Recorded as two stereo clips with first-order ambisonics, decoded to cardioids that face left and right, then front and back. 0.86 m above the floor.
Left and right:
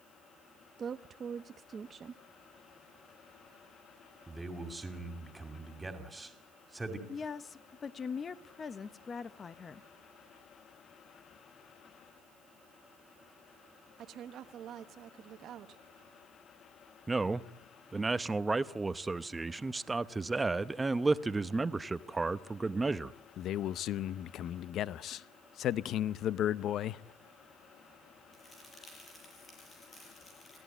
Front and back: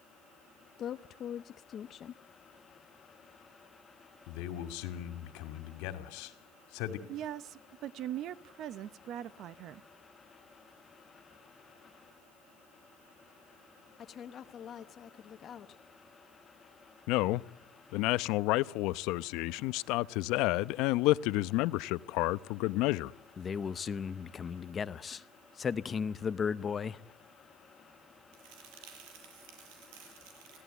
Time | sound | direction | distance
0.8 | a woman speaking | 40° right | 0.5 m
4.3 | a man speaking | 10° right | 2.5 m
7.1 | a woman speaking | 155° left | 0.8 m
14.0 | a woman speaking | 55° right | 1.3 m
17.1 | a man speaking | 15° right | 0.6 m
23.4 | a man speaking | 60° left | 0.6 m
28.3 | a crack | 170° left | 6.5 m